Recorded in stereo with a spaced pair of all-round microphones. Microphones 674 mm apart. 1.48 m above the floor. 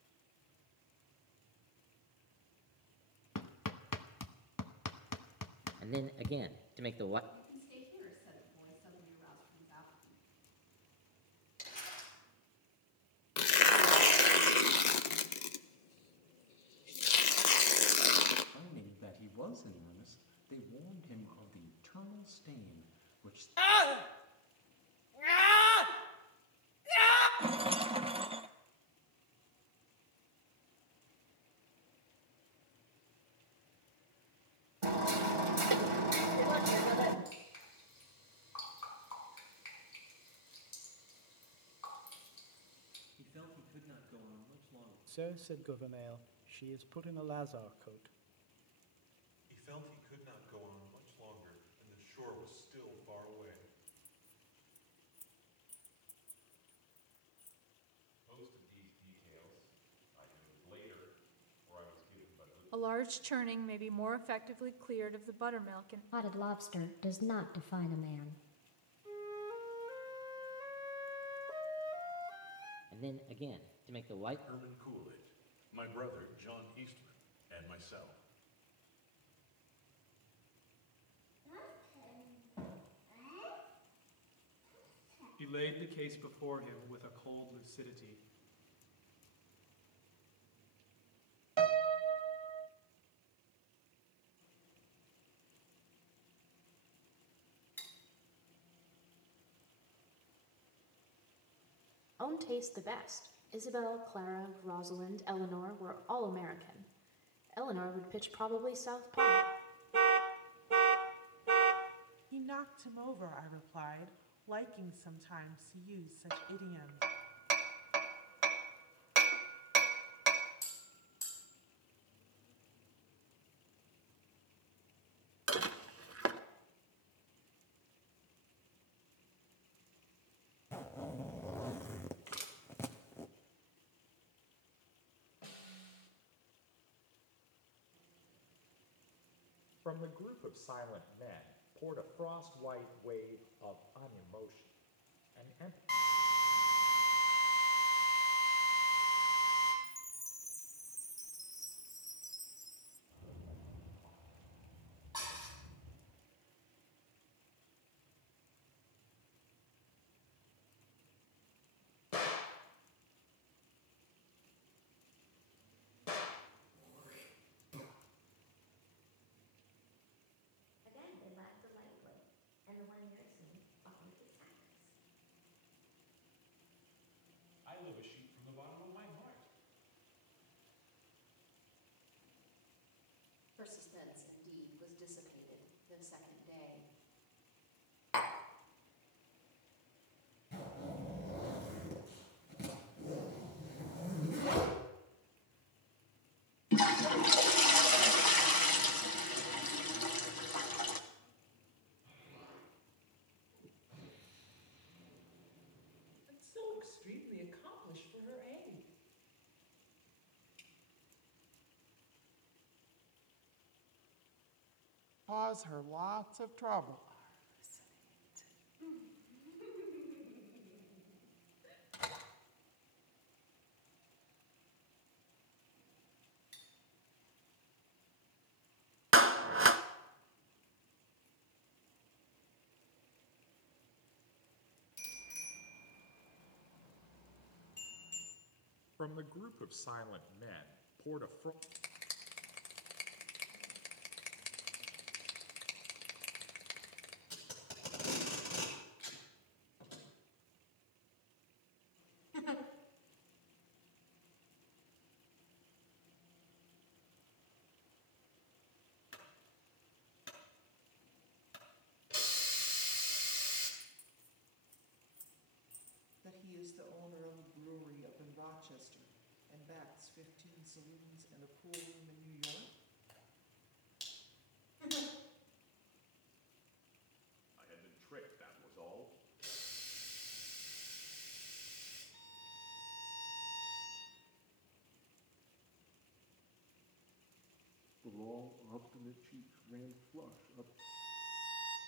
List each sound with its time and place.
3.4 s hammering: 30° left (ahead or behind), 0.8 m
5.8 s a man speaking: 15° right (ahead or behind), 0.7 m
7.3 s a woman speaking: 45° left (ahead or behind), 9 m
11.6 s crumpling: 10° left (ahead or behind), 5.5 m
13.4 s tearing paper: 80° left, 0.8 m
18.5 s a man speaking: 25° left (ahead or behind), 2 m
23.6 s a scream: 45° left (ahead or behind), 0.9 m
27.4 s a rattle: 10° right (ahead or behind), 0.6 m
31.1 s whispering: 70° left (ahead or behind), 1.0 m
34.8 s hammering: 45° right (ahead or behind), 1.5 m
37.2 s dripping: 70° left (ahead or behind), 5.5 m
43.2 s a man speaking: 15° right (ahead or behind), 3 m
45.1 s a man speaking: 65° right (ahead or behind), 0.8 m
49.5 s a man speaking: 75° left (ahead or behind), 4 m
53.9 s keys jangling: 30° left (ahead or behind), 1.8 m
58.3 s a man speaking: 85° left, 9.5 m
62.7 s a woman speaking: 75° right (ahead or behind), 0.8 m
66.1 s a woman speaking: 50° left (ahead or behind), 0.8 m
69.0 s a flute: 5° right (ahead or behind), 1.0 m
72.9 s a man speaking: 10° right (ahead or behind), 0.8 m
74.5 s a man speaking: 75° left (ahead or behind), 3 m
81.5 s a child speaking: 5° left (ahead or behind), 7 m
85.4 s a man speaking: 30° left (ahead or behind), 1.9 m
91.6 s a piano: 45° right (ahead or behind), 0.5 m
97.8 s cutlery clinking: 5° left (ahead or behind), 3 m
102.2 s a woman speaking: 5° right (ahead or behind), 1.7 m
109.2 s an alarm: 70° right (ahead or behind), 1.3 m
112.3 s a woman speaking: 35° right (ahead or behind), 0.9 m
116.3 s hammering: 65° right (ahead or behind), 1.0 m
120.6 s a bell: 5° left (ahead or behind), 8.5 m
125.5 s dishes clattering: 25° right (ahead or behind), 0.5 m
130.7 s a zipper: 5° left (ahead or behind), 0.8 m
132.3 s crushing: 45° right (ahead or behind), 1.9 m
135.4 s a snare drum: 55° left (ahead or behind), 3 m
139.8 s a man speaking: 70° left (ahead or behind), 1.1 m
145.9 s a drill: 50° left (ahead or behind), 5 m
149.8 s a chime: centre (ahead or behind), 0.7 m
153.1 s a rattle: 80° left, 7 m
155.1 s dishes clattering: 5° right (ahead or behind), 8 m
162.1 s a gunshot: 60° left (ahead or behind), 1.1 m
166.7 s throat clearing: 10° right (ahead or behind), 7 m
170.8 s a woman speaking: 55° left (ahead or behind), 4.5 m
177.7 s a man speaking: 45° left (ahead or behind), 7.5 m
183.6 s a woman speaking: 80° left, 3.5 m
188.1 s tapping: 85° left, 1.9 m
190.5 s a zipper: 15° left (ahead or behind), 6 m
196.7 s a toilet flushing: 30° left (ahead or behind), 1.2 m
202.0 s an explosion: 55° left (ahead or behind), 8.5 m
206.3 s a woman speaking: 75° left (ahead or behind), 6 m
210.6 s dripping: 60° left (ahead or behind), 2.5 m
215.3 s a woman speaking: 50° right (ahead or behind), 0.6 m
217.1 s whispering: 35° right (ahead or behind), 3 m
218.8 s laughter: 15° left (ahead or behind), 8 m
221.9 s a door slam: 50° left (ahead or behind), 1.9 m
226.5 s cutlery clinking: 15° left (ahead or behind), 4 m
229.1 s a clap: 20° right (ahead or behind), 0.5 m
235.0 s a bicycle bell: 80° left, 5.5 m
239.0 s a man speaking: 20° left (ahead or behind), 0.9 m
241.6 s a finger snap: 65° left (ahead or behind), 1.3 m
247.3 s tape being pulled: 40° left (ahead or behind), 4 m
252.3 s a giggle: 30° left (ahead or behind), 2.0 m
259.1 s a clunk: 20° left (ahead or behind), 3 m
262.1 s a hiss: 60° left (ahead or behind), 2.5 m
263.8 s keys jangling: 20° left (ahead or behind), 4.5 m
266.2 s a woman speaking: 15° right (ahead or behind), 2.5 m
271.7 s a finger snap: centre (ahead or behind), 6.5 m
274.8 s a giggle: 70° left (ahead or behind), 8.5 m
277.6 s a man speaking: centre (ahead or behind), 2.5 m
279.4 s a hiss: 15° right (ahead or behind), 6.5 m
282.1 s a violin: 5° left (ahead or behind), 1.2 m
288.0 s a man speaking: centre (ahead or behind), 1.9 m
290.8 s a violin: 60° left (ahead or behind), 2.0 m